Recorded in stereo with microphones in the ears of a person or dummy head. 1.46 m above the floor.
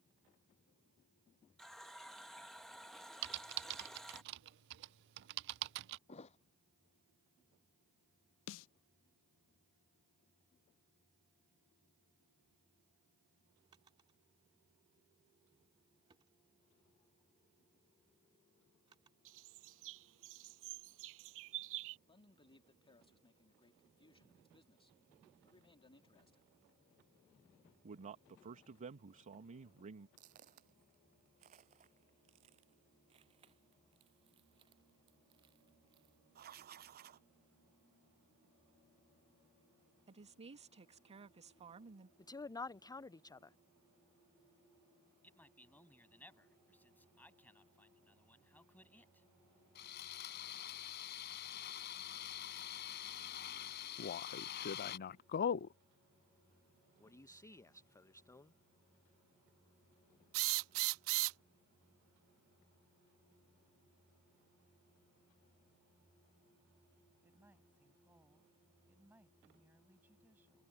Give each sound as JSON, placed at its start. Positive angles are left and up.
{"t": 1.6, "sound": "a running tap", "side_deg": 0}
{"t": 3.2, "sound": "typing on a keyboard", "side_deg": -60}
{"t": 6.1, "sound": "a thud", "side_deg": 35}
{"t": 8.5, "sound": "a snare drum", "side_deg": 70}
{"t": 13.7, "sound": "a drawer", "side_deg": -25}
{"t": 19.2, "sound": "a bird", "side_deg": -75}
{"t": 22.1, "sound": "a man speaking", "side_deg": 25}
{"t": 27.8, "sound": "a man speaking", "side_deg": -40}
{"t": 30.2, "sound": "footsteps", "side_deg": -45}
{"t": 36.4, "sound": "writing", "side_deg": -50}
{"t": 40.1, "sound": "a woman speaking", "side_deg": -35}
{"t": 42.2, "sound": "a woman speaking", "side_deg": 20}
{"t": 45.2, "sound": "a man speaking", "side_deg": 10}
{"t": 49.8, "sound": "sawing", "side_deg": 55}
{"t": 54.0, "sound": "a man speaking", "side_deg": 50}
{"t": 57.0, "sound": "a man speaking", "side_deg": 15}
{"t": 60.3, "sound": "a drill", "side_deg": -80}
{"t": 67.2, "sound": "a woman speaking", "side_deg": -10}